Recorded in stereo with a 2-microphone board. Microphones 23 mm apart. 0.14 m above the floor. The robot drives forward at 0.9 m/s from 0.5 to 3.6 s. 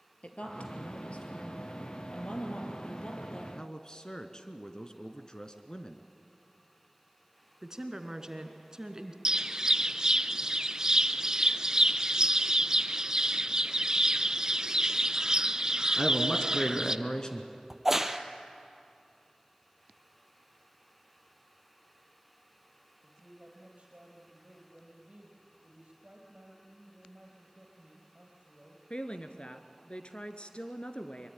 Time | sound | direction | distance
0.2 | a woman speaking | 65° left (ahead or behind) | 3.5 m
3.5 | a man speaking | 30° left (ahead or behind) | 1.6 m
7.6 | a woman speaking | 30° right (ahead or behind) | 1.8 m
9.2 | a bird | 30° right (ahead or behind) | 0.6 m
16.0 | a man speaking | 30° left (ahead or behind) | 2 m
17.7 | a crack | 20° right (ahead or behind) | 1.1 m
23.0 | a woman speaking | 55° right (ahead or behind) | 4 m
28.9 | a woman speaking | 50° left (ahead or behind) | 1.7 m